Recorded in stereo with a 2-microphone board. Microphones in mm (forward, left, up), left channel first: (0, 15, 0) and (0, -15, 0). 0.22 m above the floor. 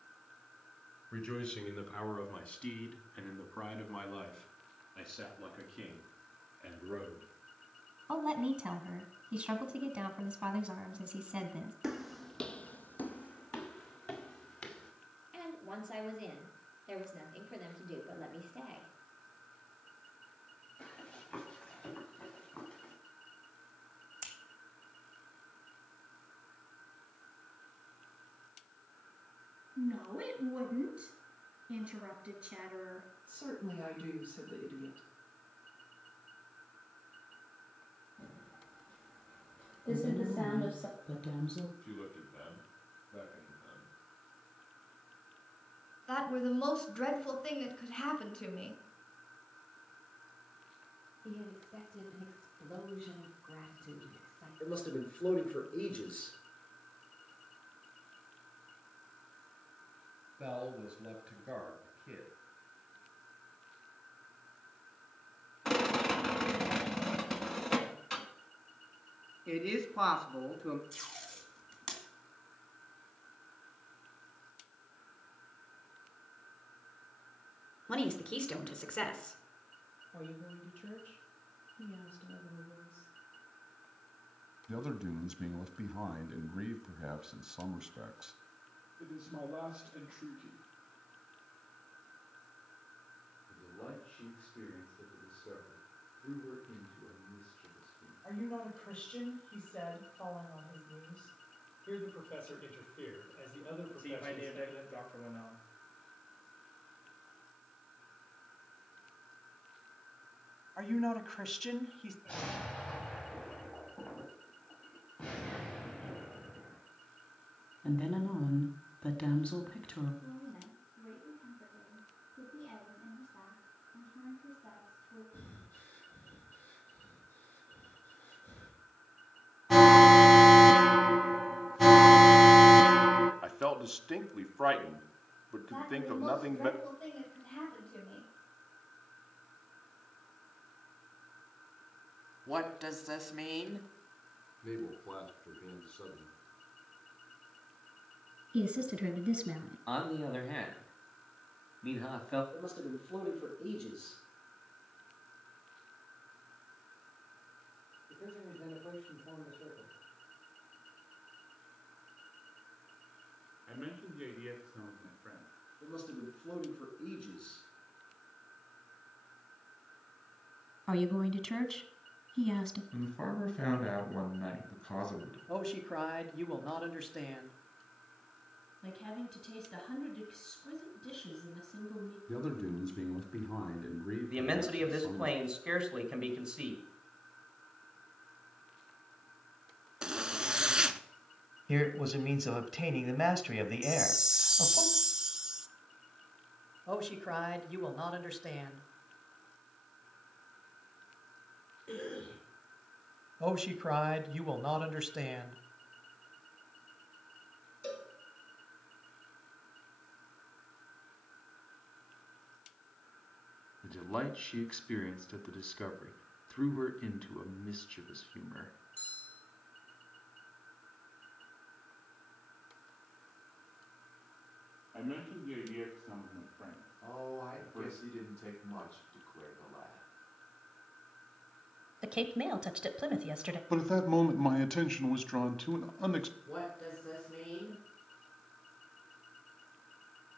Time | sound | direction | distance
1.1 | a man speaking | 40° left (ahead or behind) | 2.5 m
8.1 | a woman speaking | 35° right (ahead or behind) | 2.0 m
11.8 | footsteps | 15° right (ahead or behind) | 0.9 m
15.3 | a woman speaking | 5° right (ahead or behind) | 4 m
20.8 | running footsteps | 55° left (ahead or behind) | 9.5 m
24.2 | scissors | 85° left | 1.9 m
29.8 | a woman speaking | 35° right (ahead or behind) | 4 m
33.3 | a woman speaking | 60° left (ahead or behind) | 5.5 m
38.2 | typing on a keyboard | 80° left | 6.5 m
39.9 | a woman speaking | 40° left (ahead or behind) | 6 m
41.8 | a man speaking | 50° left (ahead or behind) | 9 m
46.1 | a woman speaking | 35° left (ahead or behind) | 2.5 m
51.2 | a woman speaking | 25° left (ahead or behind) | 6.5 m
54.6 | a man speaking | 55° left (ahead or behind) | 3 m
60.4 | a man speaking | 35° right (ahead or behind) | 3.5 m
65.7 | a rattle | 15° left (ahead or behind) | 1.5 m
69.5 | a man speaking | 5° left (ahead or behind) | 1.9 m
70.9 | tape being pulled | 20° left (ahead or behind) | 2 m
77.9 | a woman speaking | 45° left (ahead or behind) | 2 m
80.1 | a woman speaking | 65° left (ahead or behind) | 4.5 m
84.7 | a man speaking | 20° right (ahead or behind) | 1.1 m
89.0 | a man speaking | 5° right (ahead or behind) | 4 m
93.5 | a man speaking | 65° left (ahead or behind) | 5 m
98.2 | a woman speaking | 55° left (ahead or behind) | 6 m
101.9 | a man speaking | 60° left (ahead or behind) | 7 m
104.0 | a man speaking | 70° left (ahead or behind) | 3.5 m
110.8 | a woman speaking | 15° left (ahead or behind) | 1.2 m
112.2 | an explosion | 50° left (ahead or behind) | 8 m
117.8 | a woman speaking | 40° left (ahead or behind) | 1.4 m
120.2 | a woman speaking | 80° left | 9 m
125.3 | breathing | 80° left | 3 m
129.7 | an alarm | centre (ahead or behind) | 1.0 m
133.4 | a man speaking | 5° right (ahead or behind) | 1.1 m
135.7 | a woman speaking | 50° left (ahead or behind) | 7.5 m
142.5 | a woman speaking | centre (ahead or behind) | 1.4 m
144.6 | a man speaking | 40° left (ahead or behind) | 2 m
148.5 | a woman speaking | 40° right (ahead or behind) | 1.9 m
149.9 | a man speaking | 30° left (ahead or behind) | 1.4 m
152.5 | a man speaking | 25° left (ahead or behind) | 6 m
158.1 | a man speaking | 75° left (ahead or behind) | 6.5 m
163.7 | a man speaking | 20° right (ahead or behind) | 2.5 m
165.8 | a man speaking | 30° left (ahead or behind) | 3 m
170.9 | a woman speaking | 15° left (ahead or behind) | 1.6 m
172.9 | a man speaking | 35° left (ahead or behind) | 3 m
175.5 | a man speaking | 15° left (ahead or behind) | 1.2 m
178.8 | a woman speaking | 35° left (ahead or behind) | 2.5 m
182.3 | a man speaking | 25° left (ahead or behind) | 1.4 m
184.3 | a man speaking | 25° right (ahead or behind) | 2 m
190.0 | a zipper | 25° right (ahead or behind) | 0.7 m
191.7 | a man speaking | 5° left (ahead or behind) | 1.2 m
193.8 | a chime | 20° right (ahead or behind) | 0.6 m
196.9 | a man speaking | 10° left (ahead or behind) | 1.3 m
201.9 | a cough | 60° left (ahead or behind) | 6.5 m
203.4 | a man speaking | 10° right (ahead or behind) | 1.0 m
207.8 | a cowbell | 55° left (ahead or behind) | 2.5 m
213.8 | a man speaking | 40° left (ahead or behind) | 1.3 m
219.0 | a bell | 75° left (ahead or behind) | 6 m
224.9 | a man speaking | centre (ahead or behind) | 5.5 m
227.0 | a man speaking | 75° left (ahead or behind) | 7 m
232.0 | a woman speaking | 25° right (ahead or behind) | 1.0 m
233.7 | a man speaking | 15° left (ahead or behind) | 1.0 m
236.5 | a woman speaking | 50° left (ahead or behind) | 3 m